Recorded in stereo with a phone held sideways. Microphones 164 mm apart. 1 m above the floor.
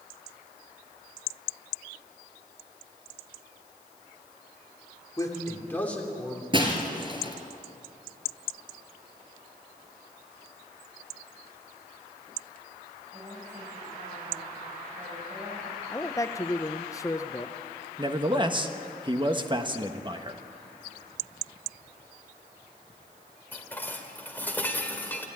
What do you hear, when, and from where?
5.2 s a man speaking: 20° left (ahead or behind), 3 m; by 6.4 s centre (ahead or behind), 3.5 m
6.5 s breaking glass: 30° right (ahead or behind), 3 m
13.1 s a woman speaking: 50° right (ahead or behind), 6 m
15.9 s a man speaking: 20° left (ahead or behind), 0.8 m
18.0 s a man speaking: 30° right (ahead or behind), 1.3 m
23.5 s dishes clattering: 10° left (ahead or behind), 2 m